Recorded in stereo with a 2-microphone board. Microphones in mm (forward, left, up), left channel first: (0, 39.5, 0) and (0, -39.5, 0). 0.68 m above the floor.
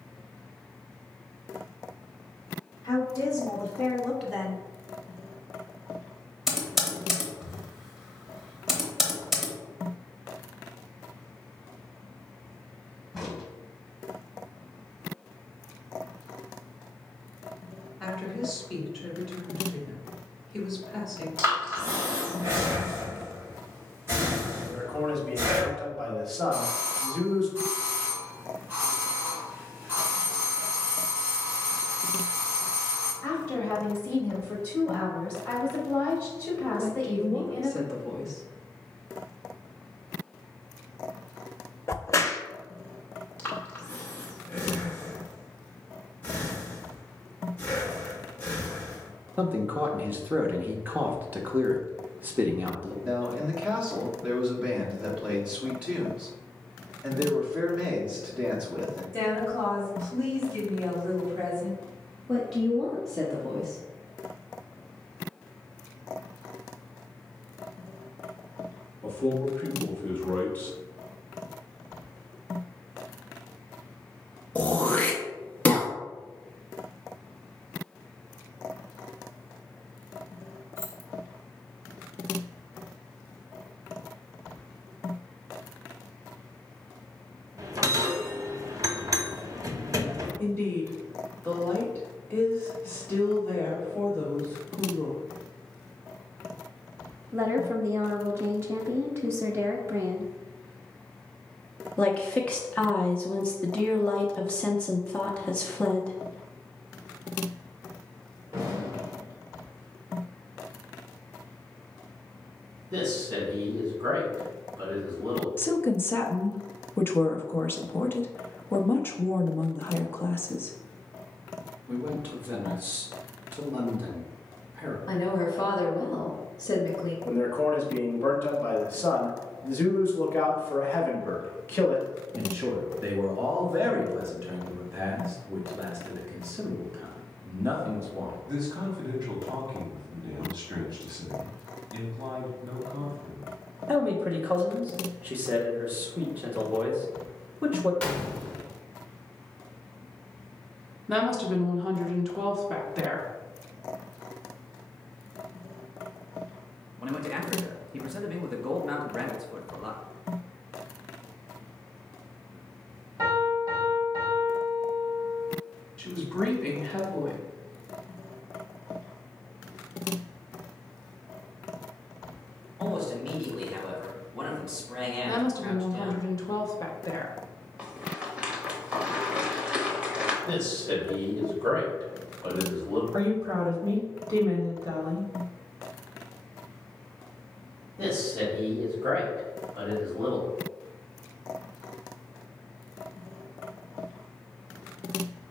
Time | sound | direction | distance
2.8 | a woman speaking | 50° left (ahead or behind) | 1.3 m
6.5 | typing on a keyboard | 5° right (ahead or behind) | 1.0 m
13.1 | a crack | 5° right (ahead or behind) | 1.7 m
18.0 | a woman speaking | 5° right (ahead or behind) | 2 m
21.4 | breathing | 35° right (ahead or behind) | 1.7 m
24.6 | a man speaking | centre (ahead or behind) | 1.6 m
26.5 | a doorbell | 20° right (ahead or behind) | 1.5 m
33.2 | a woman speaking | 20° left (ahead or behind) | 1.2 m
36.8 | a woman speaking | centre (ahead or behind) | 1.2 m
41.9 | a crack | 40° left (ahead or behind) | 0.5 m
43.4 | breathing | 20° left (ahead or behind) | 0.8 m
49.4 | a man speaking | 25° right (ahead or behind) | 0.6 m
53.0 | a man speaking | 15° right (ahead or behind) | 1.4 m
59.1 | a woman speaking | 40° right (ahead or behind) | 1.9 m
62.3 | a woman speaking | centre (ahead or behind) | 1.1 m
69.0 | a man speaking | 20° left (ahead or behind) | 1.1 m
74.5 | throat clearing | 20° left (ahead or behind) | 0.7 m
80.8 | keys jangling | 35° right (ahead or behind) | 0.6 m
87.6 | a bell | 45° right (ahead or behind) | 0.6 m
90.4 | a woman speaking | 15° left (ahead or behind) | 1.4 m
97.3 | a woman speaking | 35° right (ahead or behind) | 0.6 m
102.0 | a woman speaking | 15° left (ahead or behind) | 0.5 m
108.5 | an explosion | 40° right (ahead or behind) | 1.5 m
112.9 | a man speaking | 45° right (ahead or behind) | 2 m
115.6 | a woman speaking | 30° left (ahead or behind) | 0.5 m
121.9 | a man speaking | 25° right (ahead or behind) | 1.2 m
125.1 | a woman speaking | 55° left (ahead or behind) | 1.0 m
127.2 | a man speaking | 30° left (ahead or behind) | 1.1 m
132.3 | a man speaking | 25° right (ahead or behind) | 1.0 m
138.4 | a man speaking | 60° right (ahead or behind) | 0.9 m
143.9 | a man speaking | 20° right (ahead or behind) | 0.9 m
148.0 | a gunshot | 15° left (ahead or behind) | 0.8 m
151.1 | a woman speaking | 5° right (ahead or behind) | 0.7 m
157.0 | a man speaking | 5° right (ahead or behind) | 0.7 m
163.2 | a piano | 45° right (ahead or behind) | 1.4 m
166.0 | a woman speaking | 10° left (ahead or behind) | 1.2 m
172.8 | a man speaking | 10° right (ahead or behind) | 1.2 m
175.3 | a woman speaking | 50° left (ahead or behind) | 0.7 m
177.8 | a rattle | 15° right (ahead or behind) | 0.9 m
180.5 | a man speaking | 40° right (ahead or behind) | 2 m
183.1 | a woman speaking | 50° right (ahead or behind) | 1.6 m
188.0 | a man speaking | 40° right (ahead or behind) | 1.8 m